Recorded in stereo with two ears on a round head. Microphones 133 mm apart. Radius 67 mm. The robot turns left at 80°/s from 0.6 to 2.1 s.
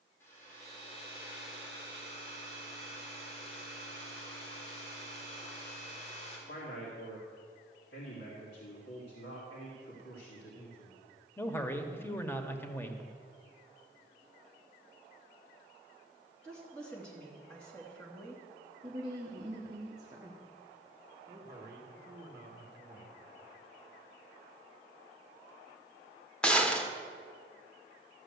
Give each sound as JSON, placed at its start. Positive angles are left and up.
{"t": 0.2, "sound": "a hair dryer", "azimuth_deg": 160, "distance_m": 3.5}
{"t": 6.5, "sound": "a man speaking", "side_deg": 80, "distance_m": 2.5}
{"t": 11.4, "sound": "a man speaking", "side_deg": 15, "distance_m": 1.1}
{"t": 16.4, "sound": "a woman speaking", "side_deg": 5, "distance_m": 2.5}
{"t": 18.8, "sound": "a woman speaking", "side_deg": -25, "distance_m": 1.2}
{"t": 21.3, "sound": "a man speaking", "side_deg": -20, "distance_m": 1.7}
{"t": 26.4, "sound": "a gunshot", "side_deg": 5, "distance_m": 1.0}